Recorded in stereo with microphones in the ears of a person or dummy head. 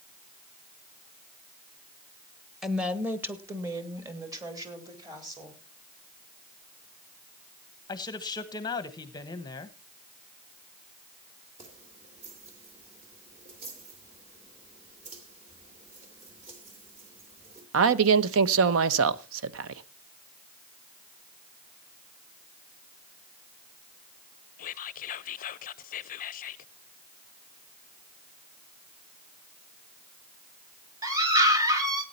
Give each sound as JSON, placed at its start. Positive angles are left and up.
{"t": 2.6, "sound": "a woman speaking", "side_deg": 0, "distance_m": 1.0}
{"t": 7.9, "sound": "a man speaking", "side_deg": 25, "distance_m": 1.2}
{"t": 11.6, "sound": "keys jangling", "side_deg": -35, "distance_m": 3.0}
{"t": 17.7, "sound": "a woman speaking", "side_deg": -75, "distance_m": 1.0}
{"t": 24.6, "sound": "whispering", "side_deg": 45, "distance_m": 0.6}
{"t": 31.0, "sound": "a scream", "side_deg": -20, "distance_m": 2.5}